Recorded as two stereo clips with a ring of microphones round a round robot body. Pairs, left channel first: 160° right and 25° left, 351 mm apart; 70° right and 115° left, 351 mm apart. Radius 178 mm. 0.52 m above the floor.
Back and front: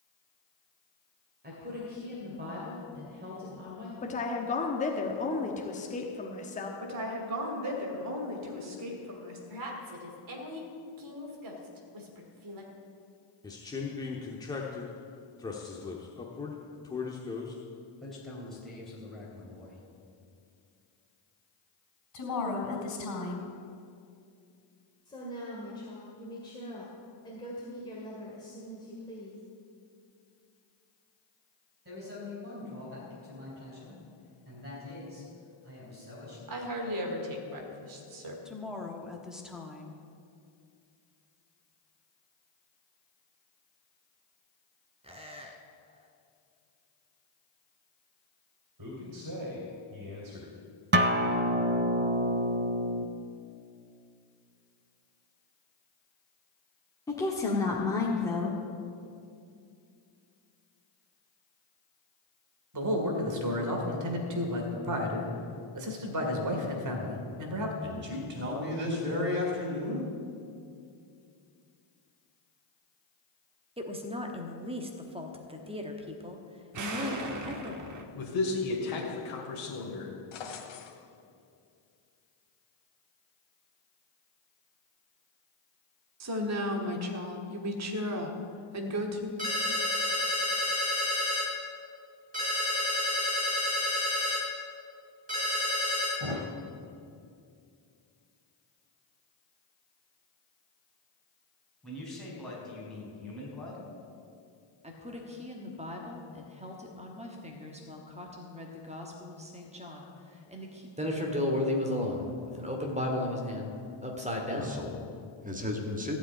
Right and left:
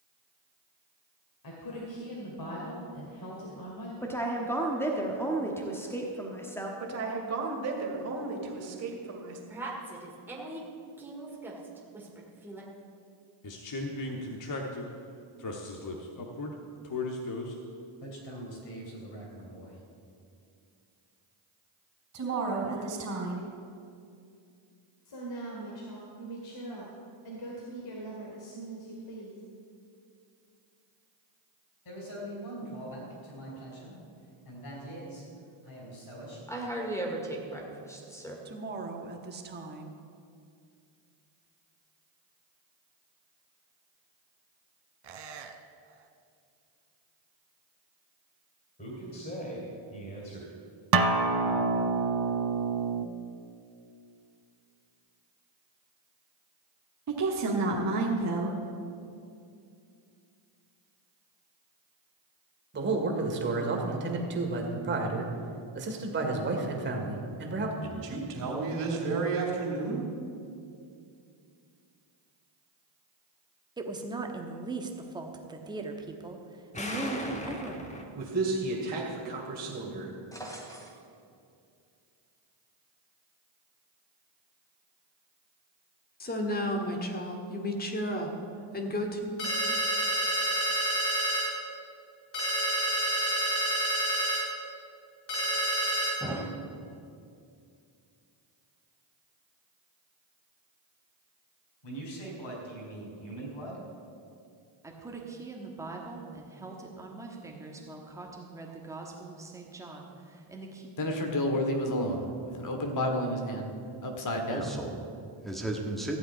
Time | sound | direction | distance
1.4 | a woman speaking | 40° right | 2.0 m
4.0 | a woman speaking | 140° right | 1.2 m
6.8 | a woman speaking | 65° left | 2 m
9.5 | a woman speaking | 30° left | 1.8 m
13.4 | a man speaking | 80° right | 1.0 m
18.0 | a man speaking | 70° right | 3.5 m
22.1 | a woman speaking | 165° left | 3.5 m
25.1 | a woman speaking | 80° right | 1.8 m
31.9 | a man speaking | 40° right | 5 m
36.5 | a woman speaking | 15° left | 1.9 m
38.5 | a woman speaking | 110° left | 1.2 m
45.0 | a squeak | 95° left | 0.9 m
48.8 | a man speaking | 5° right | 2.5 m
50.9 | a guitar | 80° left | 0.7 m
57.1 | a woman speaking | 125° left | 1.2 m
62.7 | a man speaking | 55° left | 1.9 m
67.8 | a man speaking | 80° left | 3 m
73.8 | a woman speaking | 60° left | 1.0 m
76.7 | an explosion | straight ahead | 1.0 m
78.2 | a man speaking | 175° left | 2 m
80.3 | a drawer | 150° right | 1.8 m
86.2 | a woman speaking | 10° right | 1.4 m
89.4 | a ringtone | 45° right | 4.5 m
96.2 | a thud | 30° left | 1.5 m
101.8 | a man speaking | 70° right | 4 m
104.8 | a woman speaking | 45° left | 1.2 m
111.0 | a man speaking | 45° right | 1.6 m
114.5 | a man speaking | 20° left | 1.3 m